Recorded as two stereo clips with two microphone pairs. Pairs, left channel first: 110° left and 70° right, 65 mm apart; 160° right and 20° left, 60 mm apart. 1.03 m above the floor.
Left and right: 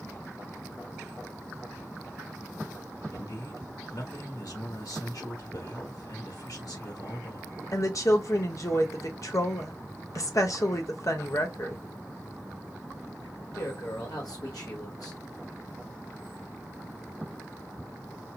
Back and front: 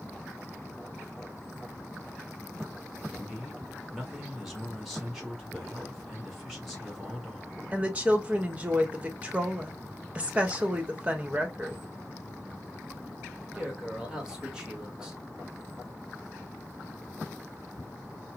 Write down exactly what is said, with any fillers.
Nothing is more essential to the health and efficiency of all dogs. And the children enjoyed the Victrola, especially the funny record. Dear girl, how sweet she looks.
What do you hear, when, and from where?
3.1 s a man speaking: 105° left, 1.7 m
7.7 s a woman speaking: 80° left, 1.1 m
13.5 s a man speaking: 95° left, 1.3 m